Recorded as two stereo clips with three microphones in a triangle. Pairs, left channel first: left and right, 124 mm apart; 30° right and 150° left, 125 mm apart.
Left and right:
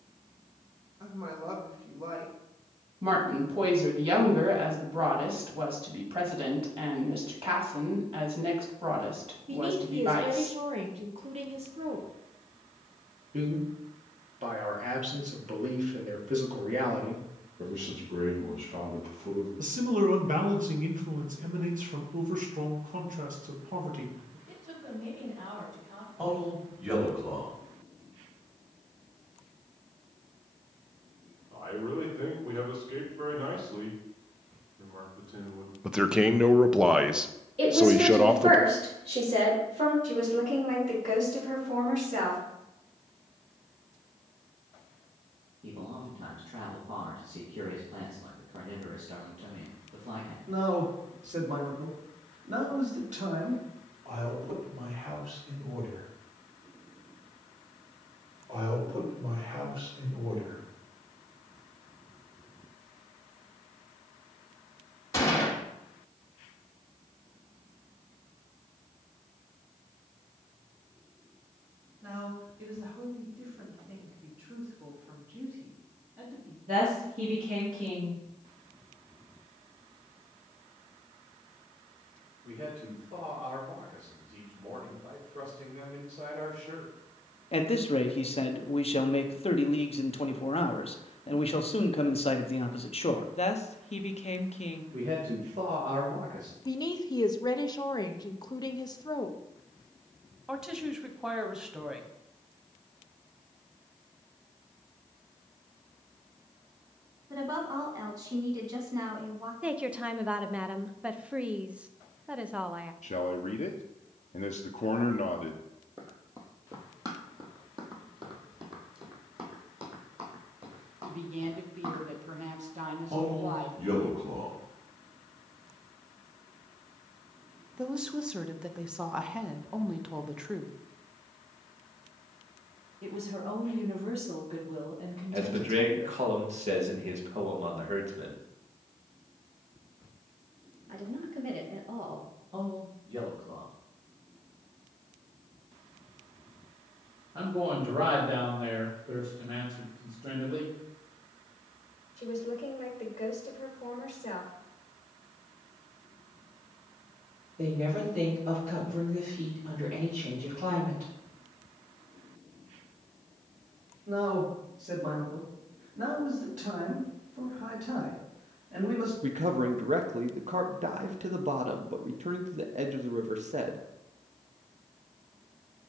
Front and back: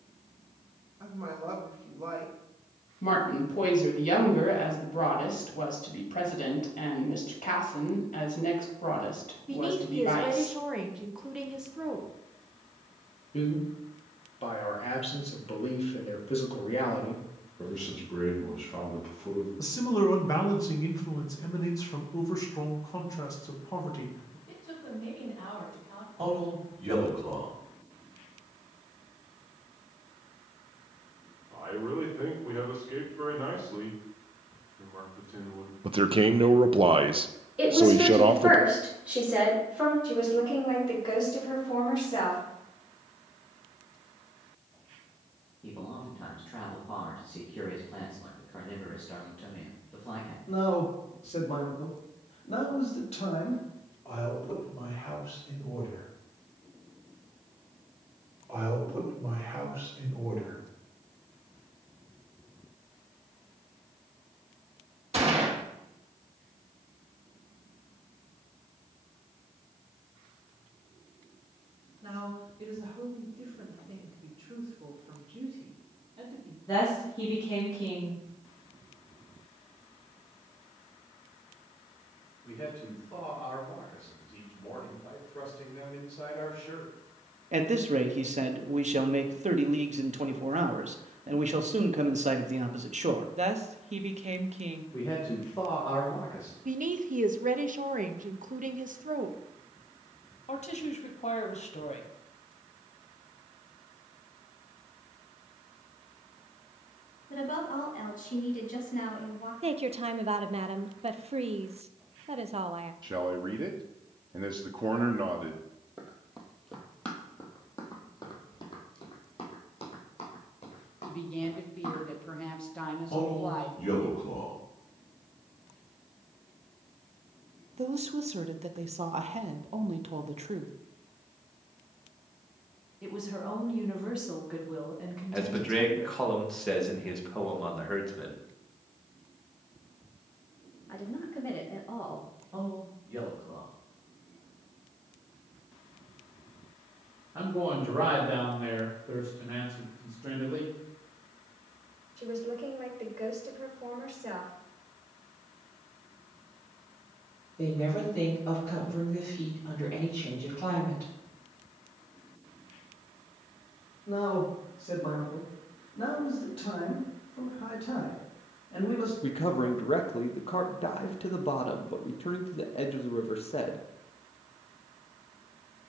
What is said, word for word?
"Of my love, if you like." Martin Poyser the younger, as the broadest, was to be president, and Mister Casson, as next broadest, was to Beneath be his vice. reddish orange, including his throat. By our absence of belief in their physical reality. Ever since Braden was found at the foot of... A similar unbalancing influence emanates from overstrong contrasts of poverty. It took them maybe an hour to count. Total Yellow Claw. I really think we have escaped very nicely, remarked the Tin Woodman. But there came no replies. It so was he shut off the first, she said. From she was looking like the ghost of her former self. People oftentimes travel far to see curious plants like the carnivorous Darlingtonia, the flaghead. No, said my uncle. Now is the time. I'll put my house in order. I'll put my house in order. Now, it is a wholly different thing to be truthful from duty, and to be... Thus he became king. We had to thaw our moccasins each morning by thrusting them inside our shirt. At this rate, he said, we shall make thirty leagues in twenty-four hours, and we shall soon come in sight of the opposite shore. Thus he became king. We had to thaw our moccasins. Beneath he is reddish orange, including his throat. Our tissues require restoring. But above all else, she needed just now a walk. Take your time about it, madam, but freeze. That is all I ask. Shall I read it? And as the coroner nodded. He began to fear that perhaps Dinah's life. Yellow Claw. Those who asserted that they saw ahead only told the truth. It was her own universal goodwill and content. As Padraig Colum says in his poem on the herdsman. I did not commit it at all. Oh, Yellow Claw. I'm going to ride down there, Thurston answered constrainedly. She was looking like the ghost of her former self. They never think of covering their feet under any change of climate. Now, said my uncle, now is the time for high tide, and we must... Recovering directly, the cart dived to the bottom, but returning to the edge of the river said,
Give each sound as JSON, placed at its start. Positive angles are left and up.
{"t": 1.0, "sound": "a woman speaking", "azimuth_deg": -150, "distance_m": 1.5}
{"t": 3.0, "sound": "a woman speaking", "azimuth_deg": -45, "distance_m": 2.5}
{"t": 9.5, "sound": "a woman speaking", "azimuth_deg": -125, "distance_m": 0.9}
{"t": 13.3, "sound": "a man speaking", "azimuth_deg": -70, "distance_m": 1.8}
{"t": 17.6, "sound": "a man speaking", "azimuth_deg": -115, "distance_m": 1.9}
{"t": 19.6, "sound": "a man speaking", "azimuth_deg": -95, "distance_m": 1.5}
{"t": 24.5, "sound": "a woman speaking", "azimuth_deg": -85, "distance_m": 4.5}
{"t": 26.2, "sound": "a man speaking", "azimuth_deg": -170, "distance_m": 3.5}
{"t": 31.5, "sound": "a man speaking", "azimuth_deg": -140, "distance_m": 3.0}
{"t": 35.8, "sound": "a man speaking", "azimuth_deg": -175, "distance_m": 0.6}
{"t": 37.6, "sound": "a woman speaking", "azimuth_deg": -130, "distance_m": 2.5}
{"t": 40.0, "sound": "a woman speaking", "azimuth_deg": -85, "distance_m": 3.0}
{"t": 45.6, "sound": "a man speaking", "azimuth_deg": -105, "distance_m": 2.0}
{"t": 50.5, "sound": "a man speaking", "azimuth_deg": -65, "distance_m": 2.5}
{"t": 54.0, "sound": "a man speaking", "azimuth_deg": -95, "distance_m": 4.5}
{"t": 58.5, "sound": "a man speaking", "azimuth_deg": -140, "distance_m": 3.5}
{"t": 65.1, "sound": "a gunshot", "azimuth_deg": 150, "distance_m": 1.6}
{"t": 72.0, "sound": "a woman speaking", "azimuth_deg": -165, "distance_m": 2.5}
{"t": 76.7, "sound": "a woman speaking", "azimuth_deg": -90, "distance_m": 3.0}
{"t": 82.4, "sound": "a man speaking", "azimuth_deg": -95, "distance_m": 4.0}
{"t": 87.5, "sound": "a man speaking", "azimuth_deg": 125, "distance_m": 0.8}
{"t": 93.4, "sound": "a woman speaking", "azimuth_deg": 120, "distance_m": 0.7}
{"t": 94.9, "sound": "a man speaking", "azimuth_deg": -95, "distance_m": 1.5}
{"t": 96.7, "sound": "a woman speaking", "azimuth_deg": 145, "distance_m": 0.7}
{"t": 100.5, "sound": "a woman speaking", "azimuth_deg": -5, "distance_m": 1.0}
{"t": 107.3, "sound": "a woman speaking", "azimuth_deg": -30, "distance_m": 1.7}
{"t": 109.6, "sound": "a woman speaking", "azimuth_deg": -170, "distance_m": 0.5}
{"t": 113.0, "sound": "a man speaking", "azimuth_deg": 100, "distance_m": 0.6}
{"t": 116.0, "sound": "running footsteps", "azimuth_deg": -150, "distance_m": 1.7}
{"t": 121.0, "sound": "a woman speaking", "azimuth_deg": -110, "distance_m": 1.5}
{"t": 123.1, "sound": "a man speaking", "azimuth_deg": -50, "distance_m": 3.0}
{"t": 127.8, "sound": "a woman speaking", "azimuth_deg": -175, "distance_m": 0.7}
{"t": 133.0, "sound": "a woman speaking", "azimuth_deg": -125, "distance_m": 1.8}
{"t": 135.3, "sound": "a man speaking", "azimuth_deg": -115, "distance_m": 1.5}
{"t": 140.9, "sound": "a woman speaking", "azimuth_deg": -100, "distance_m": 1.6}
{"t": 142.5, "sound": "a man speaking", "azimuth_deg": -140, "distance_m": 2.5}
{"t": 147.3, "sound": "a man speaking", "azimuth_deg": -140, "distance_m": 2.0}
{"t": 152.2, "sound": "a woman speaking", "azimuth_deg": 120, "distance_m": 1.7}
{"t": 157.6, "sound": "a woman speaking", "azimuth_deg": -100, "distance_m": 4.0}
{"t": 164.1, "sound": "a man speaking", "azimuth_deg": -75, "distance_m": 2.5}
{"t": 169.2, "sound": "a man speaking", "azimuth_deg": -70, "distance_m": 0.8}